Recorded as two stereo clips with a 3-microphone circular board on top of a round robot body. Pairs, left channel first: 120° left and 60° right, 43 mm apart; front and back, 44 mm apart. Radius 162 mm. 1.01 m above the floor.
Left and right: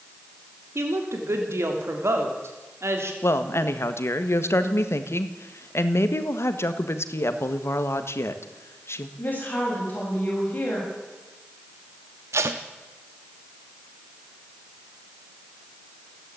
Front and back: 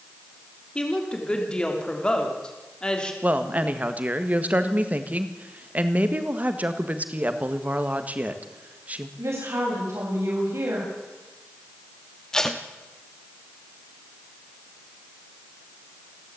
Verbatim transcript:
He looked a good deal provoked, as Well, anyhow, dear, you have started me thinking, and maybe we'll have Jokobinski at Bolivar Lodge yet. She Miss Harland told me you were here.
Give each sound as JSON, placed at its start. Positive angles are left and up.
{"t": 0.8, "sound": "a woman speaking", "azimuth_deg": -70, "distance_m": 3.0}
{"t": 3.2, "sound": "a woman speaking", "azimuth_deg": 125, "distance_m": 1.7}
{"t": 9.2, "sound": "a woman speaking", "azimuth_deg": 170, "distance_m": 7.5}
{"t": 12.3, "sound": "tape being pulled", "azimuth_deg": -75, "distance_m": 0.7}